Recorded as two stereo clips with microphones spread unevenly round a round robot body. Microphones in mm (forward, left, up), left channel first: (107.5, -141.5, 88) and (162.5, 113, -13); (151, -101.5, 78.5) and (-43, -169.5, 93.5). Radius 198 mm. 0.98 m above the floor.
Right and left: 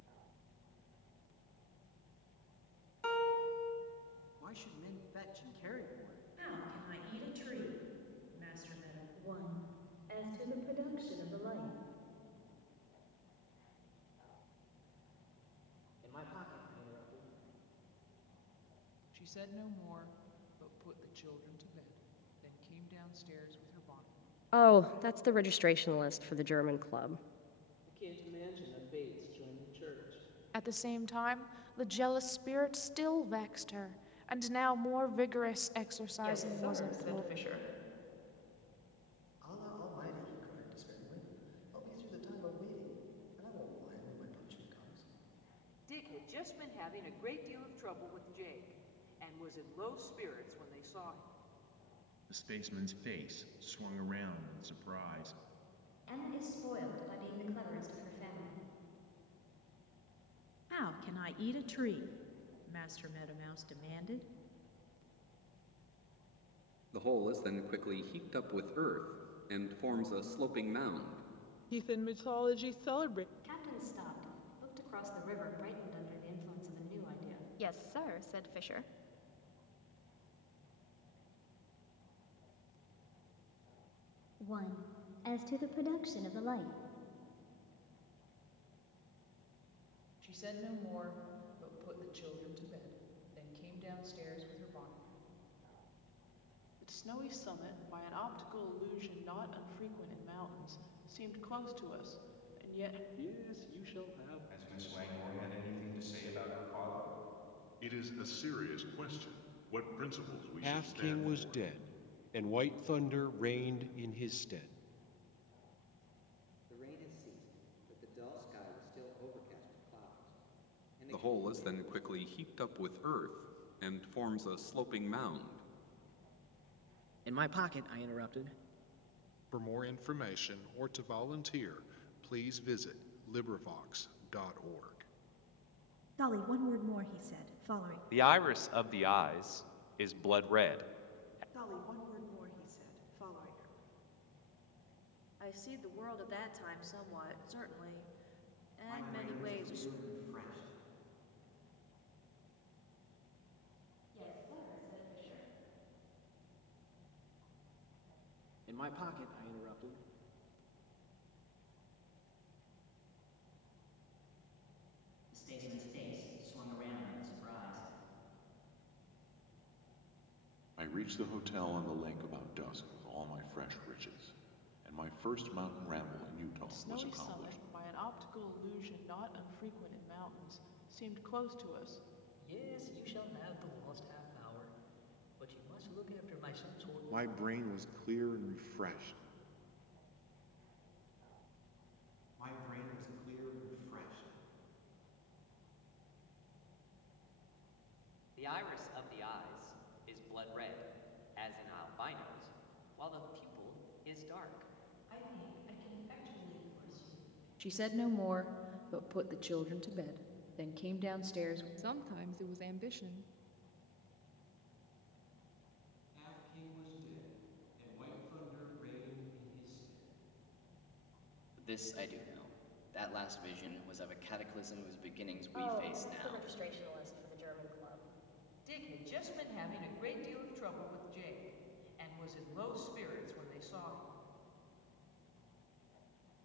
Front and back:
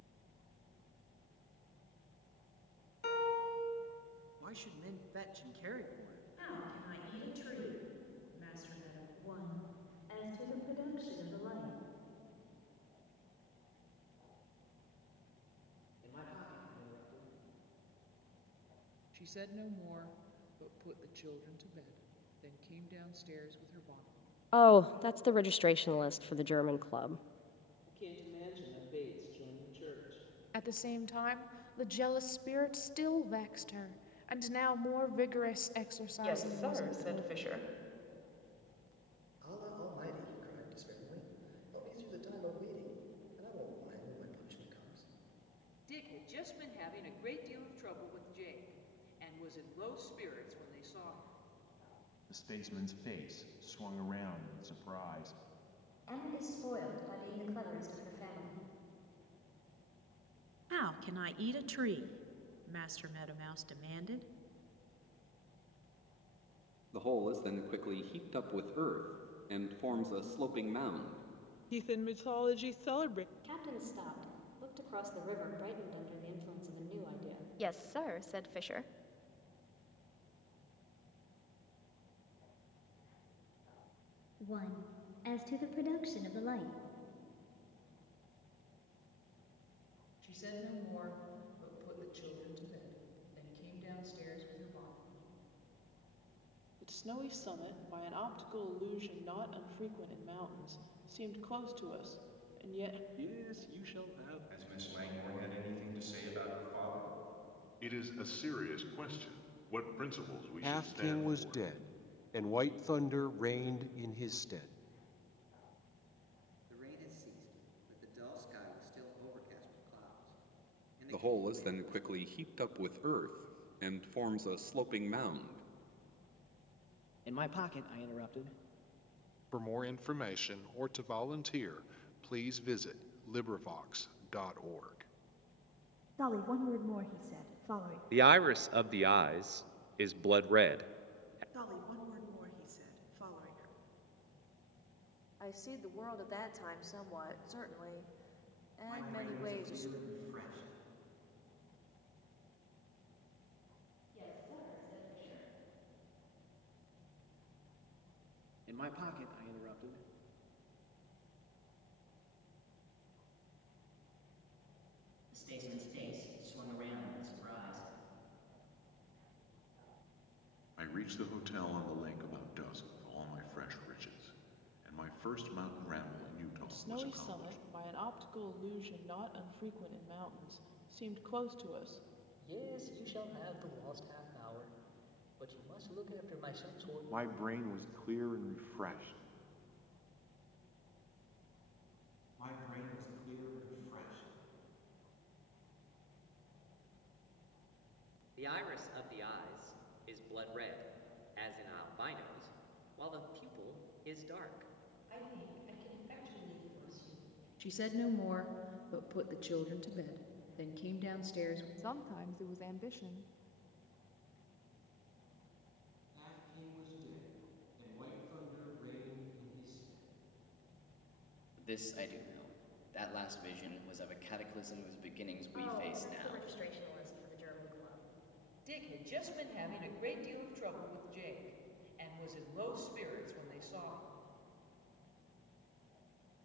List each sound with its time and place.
3.0 s a piano: 20° right, 5 m
4.4 s a man speaking: 165° right, 1.7 m
6.4 s a woman speaking: 25° left, 6 m
9.2 s a woman speaking: 20° left, 4 m
16.0 s a man speaking: 25° right, 5 m
19.1 s a woman speaking: 120° right, 1.5 m
24.5 s a woman speaking: 30° right, 0.6 m
27.9 s a woman speaking: 35° right, 3 m
30.5 s a woman speaking: 10° left, 0.9 m
36.2 s a woman speaking: 75° right, 4.5 m
39.4 s a man speaking: 120° right, 6 m
45.9 s a woman speaking: 20° right, 3 m
52.3 s a man speaking: 90° left, 1.2 m
56.1 s a woman speaking: 55° right, 4.5 m
60.7 s a woman speaking: 170° right, 0.9 m
66.9 s a man speaking: 130° left, 0.7 m
71.7 s a woman speaking: 5° right, 0.5 m
73.3 s a woman speaking: 95° right, 5 m
77.6 s a woman speaking: 70° right, 1.1 m
84.4 s a woman speaking: 20° right, 2 m
90.2 s a woman speaking: 5° right, 6.5 m
96.8 s a woman speaking: 100° right, 2.5 m
103.1 s a man speaking: 165° right, 1.9 m
104.5 s a man speaking: 145° right, 8 m
107.8 s a man speaking: 65° right, 3.5 m
110.6 s a man speaking: 25° right, 0.9 m
116.7 s a man speaking: straight behind, 3 m
121.1 s a man speaking: 145° right, 0.8 m
127.3 s a man speaking: 70° left, 0.5 m
129.5 s a man speaking: 60° right, 0.7 m
136.2 s a woman speaking: 120° left, 0.5 m
138.1 s a man speaking: 115° right, 0.6 m
141.5 s a woman speaking: 160° right, 2.5 m
145.4 s a woman speaking: 55° right, 2 m
148.9 s a man speaking: 140° right, 7.5 m
154.1 s a woman speaking: 35° right, 9 m
158.7 s a man speaking: 145° left, 0.8 m
165.3 s a man speaking: 140° right, 8 m
170.8 s a man speaking: 10° left, 2.5 m
176.6 s a woman speaking: 95° right, 2 m
182.4 s a man speaking: 90° right, 4 m
187.1 s a man speaking: 115° left, 0.7 m
192.4 s a man speaking: 40° right, 9.5 m
198.4 s a man speaking: 130° right, 2.5 m
205.1 s a woman speaking: 110° right, 7 m
207.6 s a woman speaking: 5° right, 1.6 m
211.8 s a woman speaking: 95° left, 0.5 m
216.1 s a man speaking: 90° right, 10 m
221.6 s a man speaking: 30° right, 2.5 m
225.5 s a woman speaking: 5° left, 5 m
228.7 s a woman speaking: 110° right, 4.5 m